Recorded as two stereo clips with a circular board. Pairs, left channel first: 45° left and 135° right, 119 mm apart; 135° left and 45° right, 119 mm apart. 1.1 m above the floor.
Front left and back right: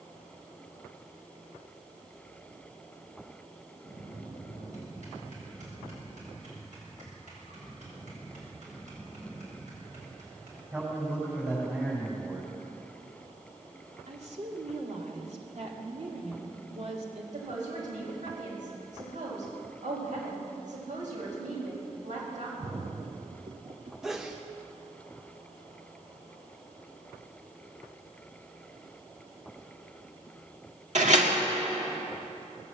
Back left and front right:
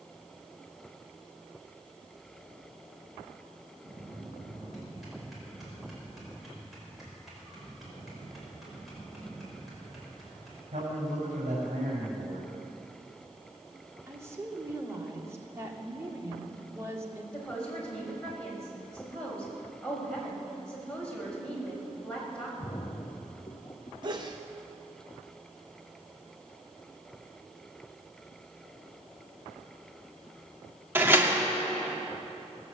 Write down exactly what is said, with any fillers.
Help me look for that man report. I soon realized that Miriam was in... Suppose you were to make a friend. Suppose. Oh, heaven. Suppose you were to meet with Black Doctor.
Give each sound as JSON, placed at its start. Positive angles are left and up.
{"t": 3.8, "sound": "a bell", "azimuth_deg": -135, "distance_m": 5.5}
{"t": 10.7, "sound": "a man speaking", "azimuth_deg": -65, "distance_m": 5.5}
{"t": 14.1, "sound": "a woman speaking", "azimuth_deg": -110, "distance_m": 2.5}
{"t": 17.3, "sound": "a woman speaking", "azimuth_deg": -145, "distance_m": 5.5}
{"t": 22.6, "sound": "a splash", "azimuth_deg": 180, "distance_m": 0.8}
{"t": 24.0, "sound": "a sneeze", "azimuth_deg": -50, "distance_m": 0.7}
{"t": 30.9, "sound": "a door slam", "azimuth_deg": -115, "distance_m": 1.7}